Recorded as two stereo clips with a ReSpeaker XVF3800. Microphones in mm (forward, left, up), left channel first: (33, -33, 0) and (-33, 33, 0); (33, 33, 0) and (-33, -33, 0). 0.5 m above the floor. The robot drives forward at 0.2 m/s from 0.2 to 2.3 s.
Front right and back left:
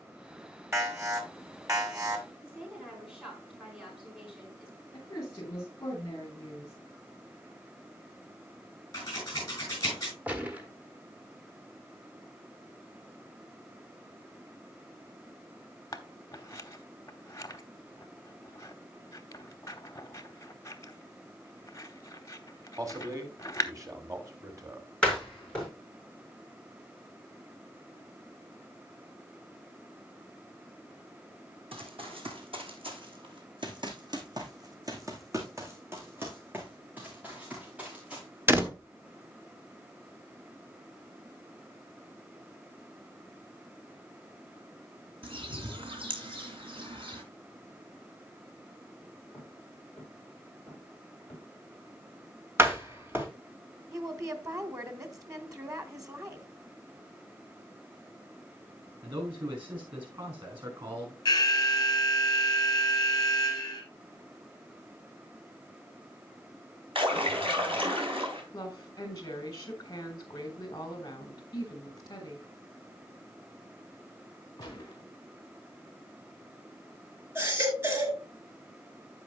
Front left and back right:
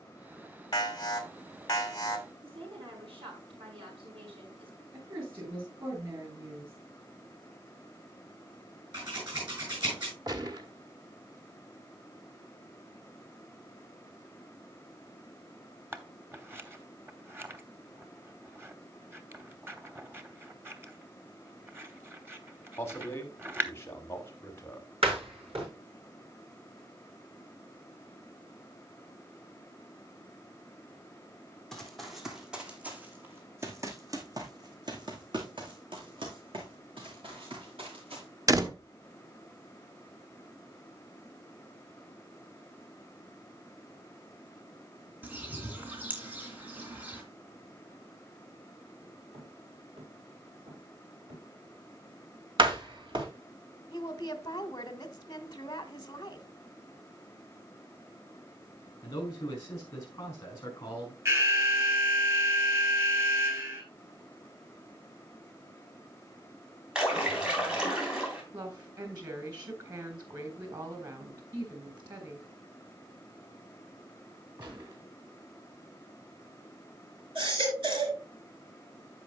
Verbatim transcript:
The Sam and I were shocked by the observation. At first it was ordinary news. Possibly, we shall not return. He will be a byword amidst men throughout his life. Those who assist this process are called Fluff and Jerry shook hands gravely all around, even with Teddy.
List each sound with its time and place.
0.7 s an alarm: 85° left, 2 m; by 2.3 s 95° left, 2 m
2.4 s a woman speaking: 140° right, 5 m
4.9 s a woman speaking: 100° right, 6.5 m
8.9 s scissors: 100° right, 7 m
10.3 s a gunshot: 155° right, 1.4 m
15.9 s scissors: 80° right, 1.0 m
22.8 s a man speaking: 95° left, 1.6 m
25.0 s a door slam: 125° right, 6 m
31.7 s running footsteps: 130° left, 2 m; by 38.2 s 145° right, 4 m
38.5 s a door slam: 170° right, 1.2 m
45.2 s a bird: 155° left, 2.5 m
49.3 s footsteps: 130° right, 6.5 m; by 51.4 s 125° right, 7.5 m
52.6 s a door slam: 160° right, 2 m
53.9 s a woman speaking: 90° left, 1.5 m
59.0 s a man speaking: 100° left, 5 m
61.2 s an alarm: 85° right, 2.5 m
67.0 s a splash: 145° left, 3.5 m
68.5 s a woman speaking: 95° right, 3 m
74.6 s a gunshot: 100° right, 4 m
77.3 s a baby crying: 160° right, 4 m